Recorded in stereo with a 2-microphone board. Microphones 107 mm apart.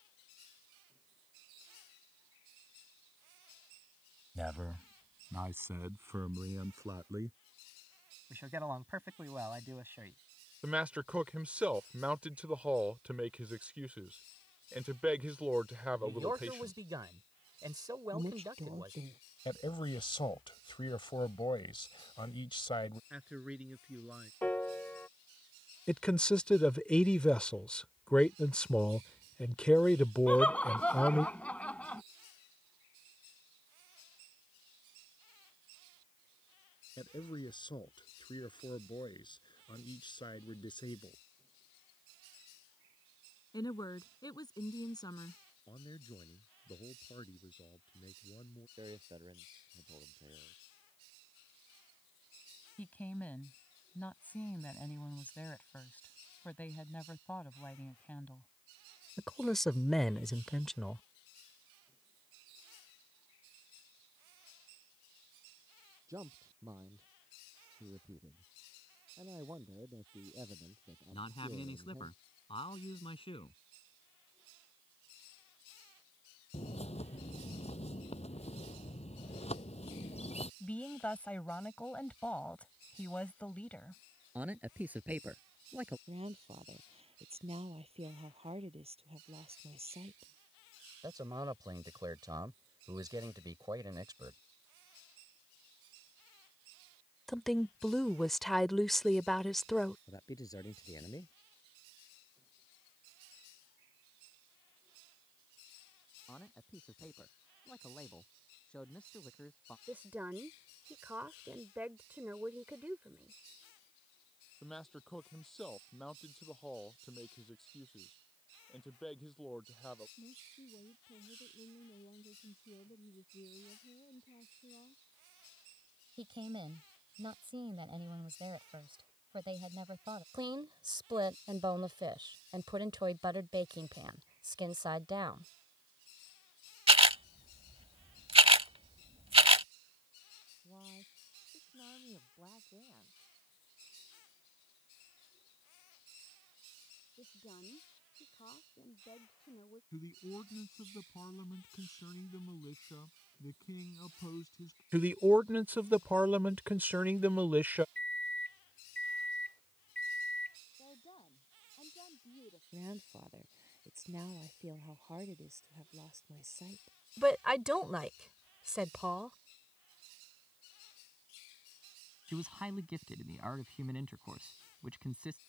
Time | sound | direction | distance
4.3 | a man speaking | centre (ahead or behind) | ?
8.3 | a man speaking | 20° right (ahead or behind) | ?
10.6 | a man speaking | 10° right (ahead or behind) | ?
15.9 | a man speaking | 35° right (ahead or behind) | ?
18.1 | a woman speaking | 70° right (ahead or behind) | ?
19.4 | a man speaking | 50° left (ahead or behind) | ?
23.1 | a man speaking | 10° right (ahead or behind) | ?
24.4 | a piano | 15° left (ahead or behind) | ?
25.9 | a man speaking | 10° left (ahead or behind) | ?
30.3 | laughter | 15° left (ahead or behind) | ?
37.0 | a man speaking | 45° left (ahead or behind) | ?
43.5 | a woman speaking | 40° left (ahead or behind) | ?
45.7 | a man speaking | 45° left (ahead or behind) | ?
48.8 | a man speaking | 45° right (ahead or behind) | ?
52.8 | a woman speaking | 15° left (ahead or behind) | ?
59.2 | a man speaking | 5° left (ahead or behind) | ?
66.1 | a man speaking | 30° right (ahead or behind) | ?
71.1 | a man speaking | 60° left (ahead or behind) | ?
76.5 | a bird | 85° left | ?
80.6 | a woman speaking | 15° left (ahead or behind) | ?
84.3 | a man speaking | 15° right (ahead or behind) | ?
86.1 | a woman speaking | 70° right (ahead or behind) | ?
91.0 | a man speaking | 40° right (ahead or behind) | ?
97.3 | a woman speaking | centre (ahead or behind) | ?
100.1 | a man speaking | 35° left (ahead or behind) | ?
106.3 | a man speaking | 10° left (ahead or behind) | ?
109.9 | a woman speaking | 15° right (ahead or behind) | ?
114.6 | a man speaking | 5° left (ahead or behind) | ?
120.2 | a woman speaking | 70° left (ahead or behind) | ?
126.2 | a woman speaking | 55° right (ahead or behind) | ?
130.3 | a woman speaking | 45° right (ahead or behind) | ?
136.9 | a camera shutter | 65° right (ahead or behind) | ?
140.6 | a woman speaking | centre (ahead or behind) | ?
147.2 | a woman speaking | 60° left (ahead or behind) | ?
149.9 | a man speaking | 35° left (ahead or behind) | ?
154.9 | a man speaking | 15° right (ahead or behind) | ?
157.9 | a microwave | 10° left (ahead or behind) | ?
160.8 | a woman speaking | 60° left (ahead or behind) | ?
162.7 | a woman speaking | 25° right (ahead or behind) | ?
167.2 | a woman speaking | 5° right (ahead or behind) | ?
172.3 | a man speaking | 10° right (ahead or behind) | ?